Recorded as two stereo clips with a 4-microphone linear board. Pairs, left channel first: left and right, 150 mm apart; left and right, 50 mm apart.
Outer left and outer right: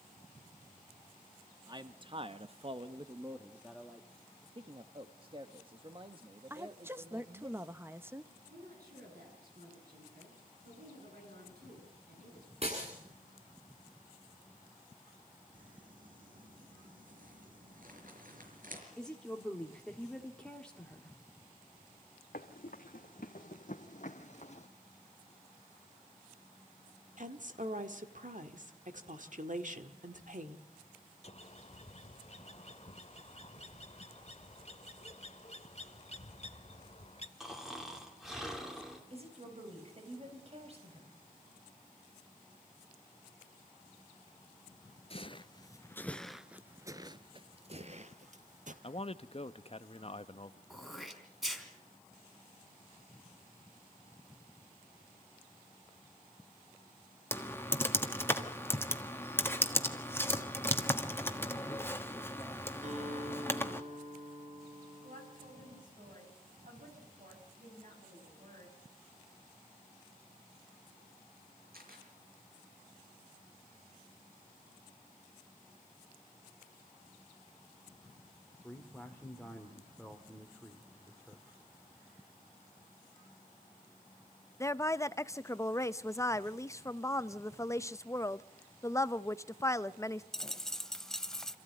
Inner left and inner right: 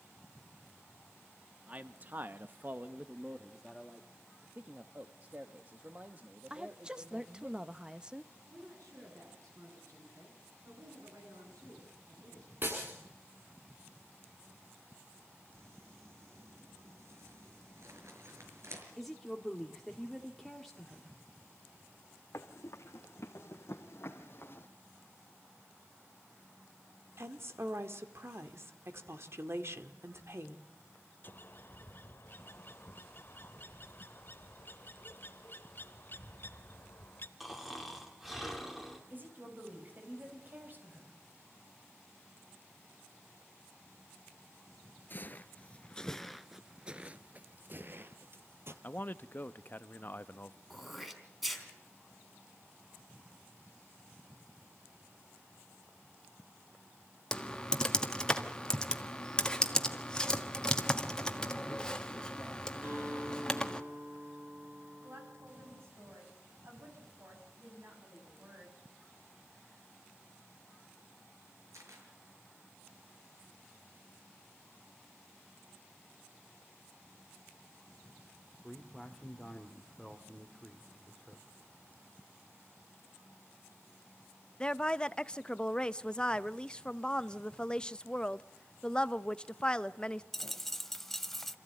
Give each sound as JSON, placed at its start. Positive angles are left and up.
{"t": 1.7, "sound": "a man speaking", "side_deg": -30, "distance_m": 1.5}
{"t": 4.5, "sound": "a man speaking", "side_deg": -35, "distance_m": 1.0}
{"t": 6.5, "sound": "a woman speaking", "side_deg": -15, "distance_m": 0.8}
{"t": 8.5, "sound": "a woman speaking", "side_deg": -80, "distance_m": 8.5}
{"t": 12.6, "sound": "breaking glass", "side_deg": -40, "distance_m": 10.0}
{"t": 15.5, "sound": "crumpling", "side_deg": -65, "distance_m": 5.5}
{"t": 19.0, "sound": "a woman speaking", "side_deg": 5, "distance_m": 1.5}
{"t": 22.3, "sound": "running footsteps", "side_deg": 70, "distance_m": 2.5}
{"t": 27.2, "sound": "a woman speaking", "side_deg": -60, "distance_m": 1.7}
{"t": 31.2, "sound": "a bird", "side_deg": 45, "distance_m": 0.8}
{"t": 37.4, "sound": "snoring", "side_deg": -5, "distance_m": 2.5}
{"t": 39.1, "sound": "a woman speaking", "side_deg": -40, "distance_m": 4.5}
{"t": 45.1, "sound": "footsteps", "side_deg": 40, "distance_m": 0.9}
{"t": 48.8, "sound": "a man speaking", "side_deg": 40, "distance_m": 0.7}
{"t": 50.7, "sound": "throat clearing", "side_deg": 0, "distance_m": 3.5}
{"t": 57.3, "sound": "typing on a keyboard", "side_deg": 15, "distance_m": 1.4}
{"t": 62.8, "sound": "a guitar", "side_deg": -50, "distance_m": 3.5}
{"t": 65.0, "sound": "a woman speaking", "side_deg": -60, "distance_m": 7.0}
{"t": 71.7, "sound": "a camera shutter", "side_deg": -80, "distance_m": 7.0}
{"t": 78.6, "sound": "a man speaking", "side_deg": 0, "distance_m": 2.5}
{"t": 84.6, "sound": "a woman speaking", "side_deg": 20, "distance_m": 0.5}
{"t": 90.3, "sound": "a dropped coin", "side_deg": 5, "distance_m": 0.7}